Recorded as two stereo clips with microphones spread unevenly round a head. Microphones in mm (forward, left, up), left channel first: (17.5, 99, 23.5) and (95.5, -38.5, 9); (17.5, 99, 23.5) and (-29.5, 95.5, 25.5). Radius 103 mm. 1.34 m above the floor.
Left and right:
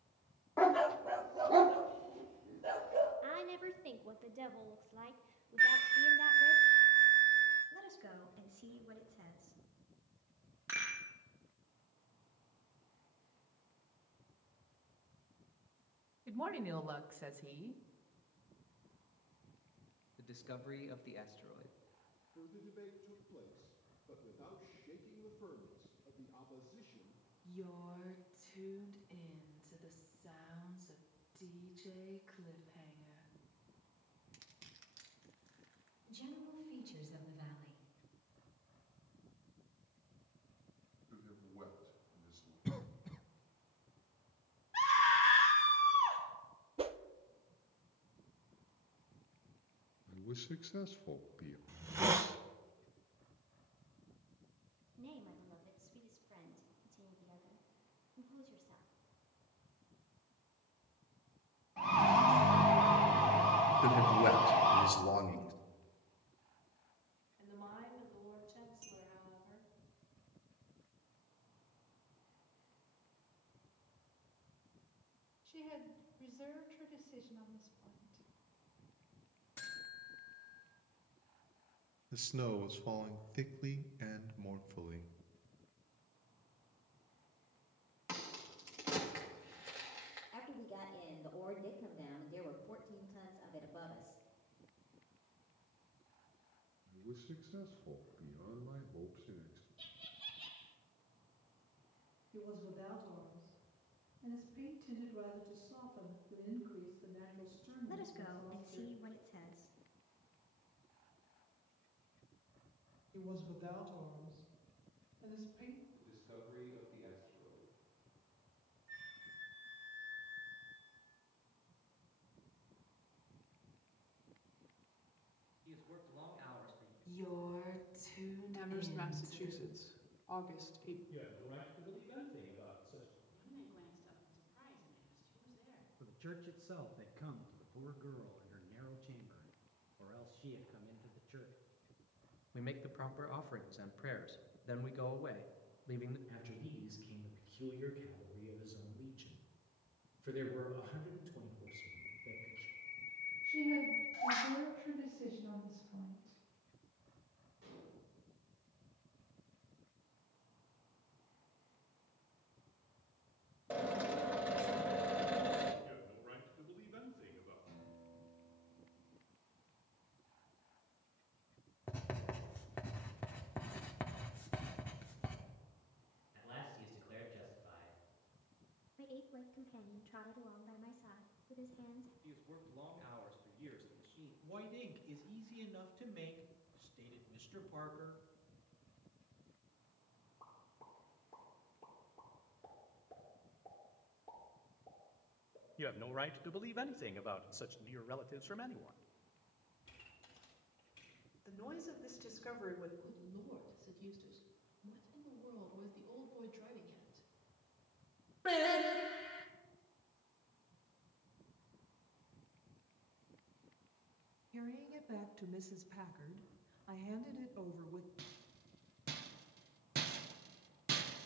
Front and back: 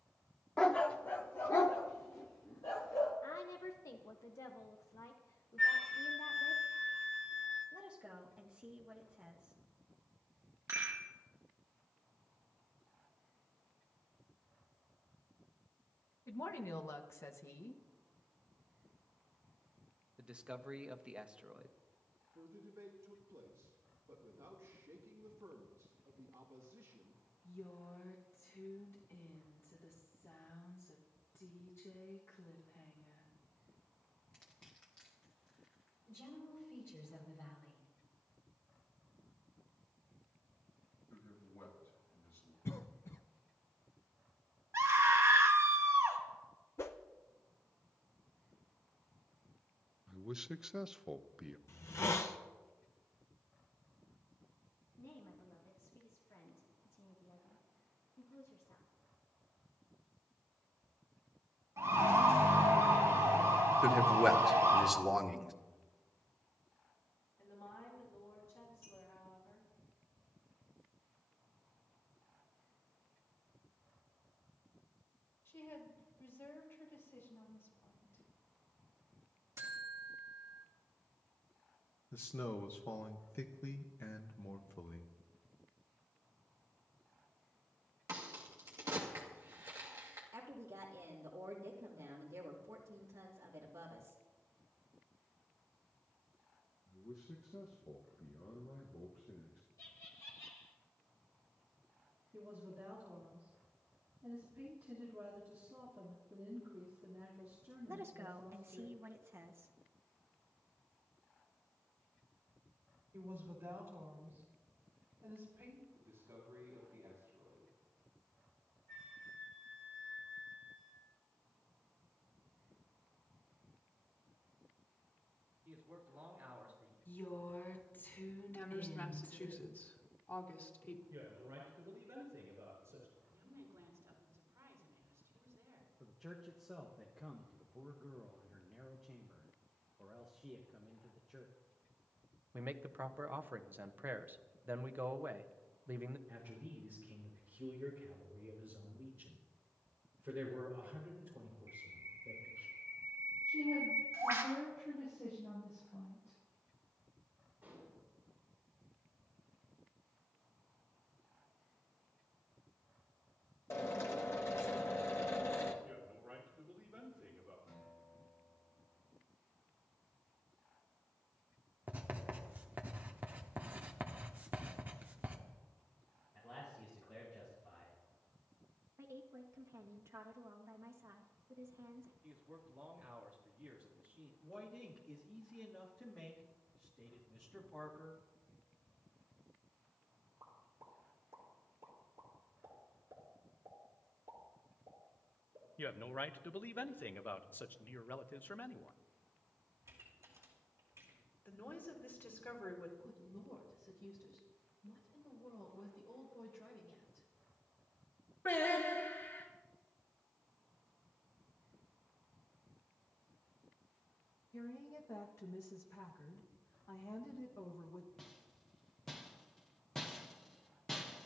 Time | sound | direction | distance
0.6 | a dog barking | 70° left | 0.9 m
3.2 | a woman speaking | 15° right | 0.8 m
5.6 | a flute | 80° right | 0.6 m
7.7 | a woman speaking | 95° right | 1.9 m
10.7 | a rattle | 140° right | 1.0 m
16.3 | a woman speaking | 20° left | 1.4 m
20.2 | a man speaking | 115° left | 1.3 m
22.4 | a man speaking | 165° right | 2 m
27.4 | a woman speaking | 30° left | 1.7 m
34.3 | crushing | 80° right | 1.5 m
36.1 | a woman speaking | 50° right | 5 m
41.1 | a man speaking | 5° left | 9 m
42.6 | a cough | 35° left | 0.6 m
44.7 | a scream | straight behind | 1.5 m
46.8 | a whoosh | 10° right | 0.7 m
50.1 | a man speaking | 105° left | 0.8 m
51.7 | a hiss | 10° left | 1.1 m
55.0 | a woman speaking | 10° right | 2.5 m
61.8 | a siren | 150° right | 9 m
63.8 | a man speaking | 100° left | 1.7 m
67.4 | a woman speaking | 35° right | 3 m
68.8 | a clink | 60° right | 3.5 m
75.5 | a woman speaking | 20° left | 7 m
79.6 | a buzzer | 160° right | 3 m
82.1 | a man speaking | 40° right | 0.9 m
88.1 | a crack | 140° right | 2 m
90.3 | a woman speaking | 160° right | 3 m
96.9 | a man speaking | 45° right | 1.2 m
99.8 | laughter | 5° right | 3 m
102.3 | a woman speaking | 115° right | 3 m
107.9 | a woman speaking | 165° left | 1.5 m
113.1 | a woman speaking | 125° right | 4.5 m
115.9 | a man speaking | 130° right | 9 m
118.9 | a flute | 55° right | 2.5 m
125.7 | a man speaking | 110° right | 3.5 m
127.0 | a woman speaking | 45° left | 5 m
128.5 | a woman speaking | 50° left | 3 m
131.1 | a man speaking | 175° right | 5 m
133.3 | a woman speaking | 165° right | 4.5 m
136.0 | a man speaking | 90° right | 0.9 m
142.5 | a man speaking | 135° left | 1.1 m
146.3 | a man speaking | 105° right | 4.5 m
151.7 | a bird | 175° right | 3 m
153.4 | a woman speaking | 55° right | 6.5 m
157.6 | dishes clattering | 100° right | 7 m
163.7 | a drill | 20° left | 2.0 m
165.8 | a man speaking | 95° right | 4 m
167.7 | a guitar | 40° right | 7.5 m
171.9 | writing | 170° right | 1.0 m
176.3 | a man speaking | 55° right | 4.5 m
179.0 | a woman speaking | 175° left | 1.9 m
182.2 | a man speaking | 105° right | 2.5 m
184.4 | a man speaking | 75° right | 2.5 m
190.4 | a pop | 160° right | 3.5 m
195.8 | a man speaking | 45° left | 0.9 m
199.8 | a pop | 175° right | 4.5 m
201.4 | a woman speaking | 45° left | 3.5 m
203.0 | a woman speaking | 45° right | 6 m
208.4 | singing | 30° left | 4.5 m
214.5 | a woman speaking | 40° right | 1.5 m
218.2 | a rattle | 80° right | 0.9 m